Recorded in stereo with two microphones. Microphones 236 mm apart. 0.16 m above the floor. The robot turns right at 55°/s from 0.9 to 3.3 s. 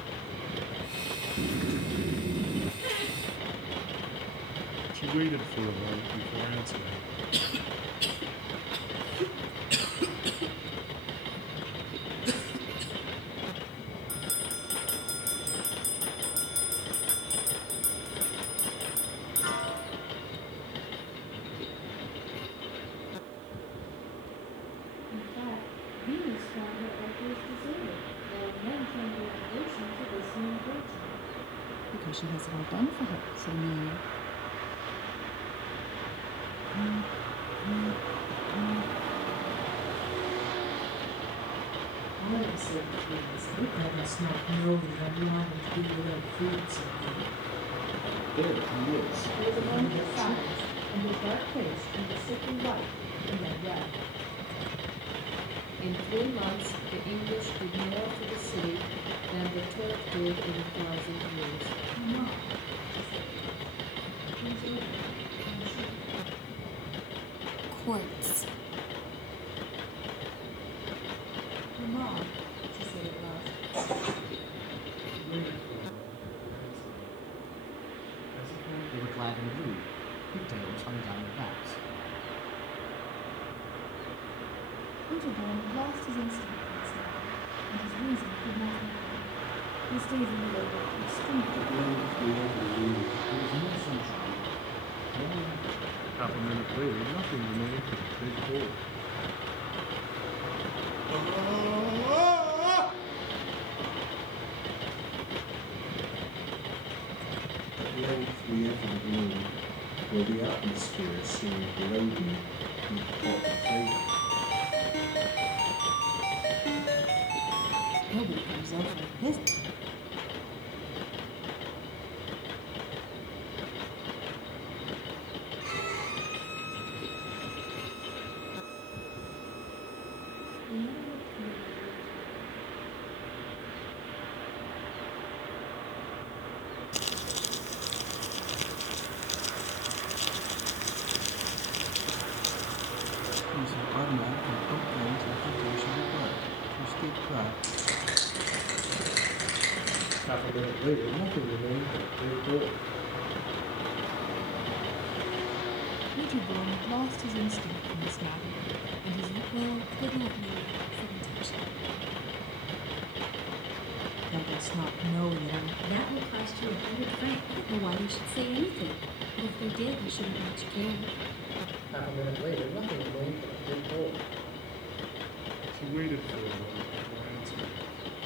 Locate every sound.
1.4 s a sliding door: 90° right, 1.0 m; by 2.7 s 15° right, 1.0 m
2.8 s laughter: 55° left (ahead or behind), 7.5 m; by 3.2 s 40° left (ahead or behind), 7.5 m
4.9 s a man speaking: 40° right (ahead or behind), 1.4 m
7.3 s a cough: 45° right (ahead or behind), 1.4 m
14.1 s a bell: centre (ahead or behind), 2.5 m
19.4 s a piano: 55° left (ahead or behind), 0.8 m
25.1 s a woman speaking: 25° left (ahead or behind), 3.5 m
31.9 s a woman speaking: 25° left (ahead or behind), 1.1 m
36.7 s a phone buzzing: 45° left (ahead or behind), 2 m
42.2 s a woman speaking: 80° left, 9.5 m
43.8 s a woman speaking: 65° left (ahead or behind), 6 m
48.0 s a man speaking: 30° left (ahead or behind), 3 m
49.4 s a woman speaking: centre (ahead or behind), 5 m
55.8 s a woman speaking: 35° left (ahead or behind), 5 m
62.0 s a woman speaking: 75° left (ahead or behind), 9 m
67.7 s a woman speaking: 25° left (ahead or behind), 1.1 m
71.8 s a woman speaking: 25° left (ahead or behind), 3.5 m
73.7 s tearing paper: 5° left (ahead or behind), 2.5 m
75.1 s a man speaking: 50° left (ahead or behind), 6 m
78.9 s a man speaking: 15° right (ahead or behind), 1.6 m
85.1 s a woman speaking: 25° left (ahead or behind), 9 m
91.5 s a man speaking: 40° left (ahead or behind), 10 m
93.3 s a man speaking: 35° right (ahead or behind), 4.5 m
96.2 s a man speaking: 5° right (ahead or behind), 1.2 m
101.1 s a scream: 35° right (ahead or behind), 2.5 m
107.8 s a man speaking: 40° left (ahead or behind), 7 m
113.2 s a ringtone: 45° left (ahead or behind), 1.4 m
118.1 s a woman speaking: 25° right (ahead or behind), 1.6 m
119.5 s a clink: 65° left (ahead or behind), 1.6 m
125.6 s a violin: 75° left (ahead or behind), 9 m
130.7 s a woman speaking: 25° left (ahead or behind), 4 m
136.9 s crumpling: 30° left (ahead or behind), 0.6 m
143.5 s a man speaking: 25° right (ahead or behind), 1.5 m
147.6 s a finger snap: 75° left (ahead or behind), 6 m
150.3 s a man speaking: 40° left (ahead or behind), 5 m
156.2 s a woman speaking: 25° left (ahead or behind), 1.3 m
159.5 s a woman speaking: 25° left (ahead or behind), 1.7 m
164.3 s a woman speaking: 20° right (ahead or behind), 1.2 m
165.8 s a woman speaking: 65° left (ahead or behind), 4 m
167.5 s a woman speaking: 20° left (ahead or behind), 1.9 m
171.9 s a man speaking: 20° left (ahead or behind), 6.5 m
175.7 s a man speaking: 45° right (ahead or behind), 2.5 m